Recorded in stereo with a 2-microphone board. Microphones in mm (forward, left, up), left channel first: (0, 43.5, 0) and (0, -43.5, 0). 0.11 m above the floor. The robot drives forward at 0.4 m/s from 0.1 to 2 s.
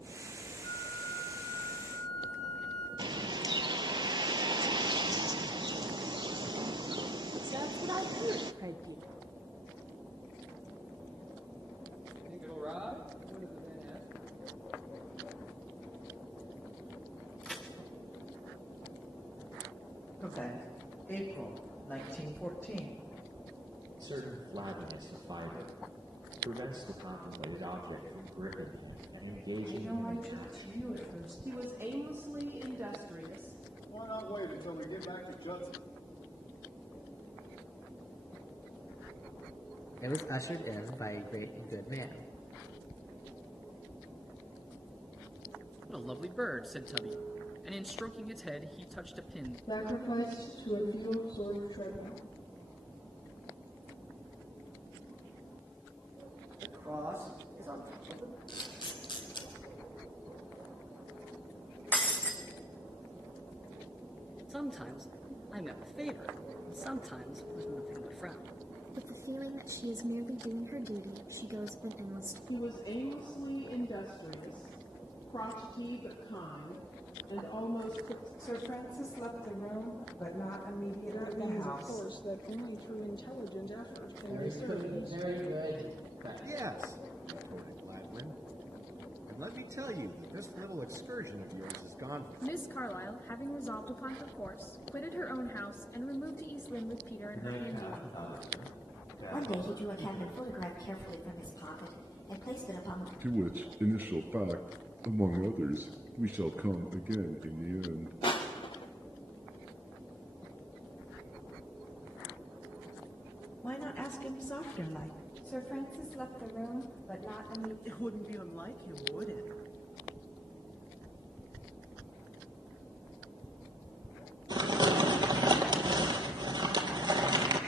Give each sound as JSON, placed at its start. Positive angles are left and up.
{"t": 0.6, "sound": "a flute", "side_deg": 70, "distance_m": 3.0}
{"t": 3.0, "sound": "a bird", "side_deg": -60, "distance_m": 0.6}
{"t": 7.5, "sound": "a woman speaking", "side_deg": -45, "distance_m": 1.7}
{"t": 12.3, "sound": "a woman speaking", "side_deg": -15, "distance_m": 5.0}
{"t": 17.4, "sound": "a crack", "side_deg": 10, "distance_m": 3.0}
{"t": 20.2, "sound": "a woman speaking", "side_deg": 20, "distance_m": 6.0}
{"t": 24.0, "sound": "a man speaking", "side_deg": -55, "distance_m": 3.0}
{"t": 29.7, "sound": "a woman speaking", "side_deg": 5, "distance_m": 8.0}
{"t": 31.4, "sound": "a woman speaking", "side_deg": -25, "distance_m": 4.0}
{"t": 33.9, "sound": "a man speaking", "side_deg": 75, "distance_m": 5.5}
{"t": 40.0, "sound": "a man speaking", "side_deg": 35, "distance_m": 1.6}
{"t": 45.9, "sound": "a man speaking", "side_deg": -5, "distance_m": 1.1}
{"t": 49.7, "sound": "a woman speaking", "side_deg": 75, "distance_m": 7.0}
{"t": 56.6, "sound": "a man speaking", "side_deg": -30, "distance_m": 8.5}
{"t": 58.5, "sound": "a camera shutter", "side_deg": 65, "distance_m": 2.5}
{"t": 61.9, "sound": "breaking glass", "side_deg": 20, "distance_m": 2.5}
{"t": 64.5, "sound": "a man speaking", "side_deg": -5, "distance_m": 1.4}
{"t": 69.0, "sound": "a woman speaking", "side_deg": -35, "distance_m": 1.4}
{"t": 72.5, "sound": "a woman speaking", "side_deg": 55, "distance_m": 3.0}
{"t": 78.4, "sound": "a woman speaking", "side_deg": 40, "distance_m": 5.5}
{"t": 81.1, "sound": "a woman speaking", "side_deg": 60, "distance_m": 2.5}
{"t": 84.3, "sound": "a woman speaking", "side_deg": -70, "distance_m": 6.0}
{"t": 86.4, "sound": "a man speaking", "side_deg": -35, "distance_m": 1.7}
{"t": 92.4, "sound": "a woman speaking", "side_deg": 25, "distance_m": 1.5}
{"t": 97.3, "sound": "a man speaking", "side_deg": 55, "distance_m": 9.0}
{"t": 99.3, "sound": "a woman speaking", "side_deg": 45, "distance_m": 5.0}
{"t": 103.2, "sound": "a man speaking", "side_deg": -25, "distance_m": 1.7}
{"t": 108.2, "sound": "crushing", "side_deg": 75, "distance_m": 3.0}
{"t": 113.6, "sound": "a woman speaking", "side_deg": 30, "distance_m": 2.0}
{"t": 115.5, "sound": "a woman speaking", "side_deg": 15, "distance_m": 5.5}
{"t": 117.8, "sound": "a woman speaking", "side_deg": 25, "distance_m": 1.6}
{"t": 124.5, "sound": "crumpling", "side_deg": -60, "distance_m": 2.5}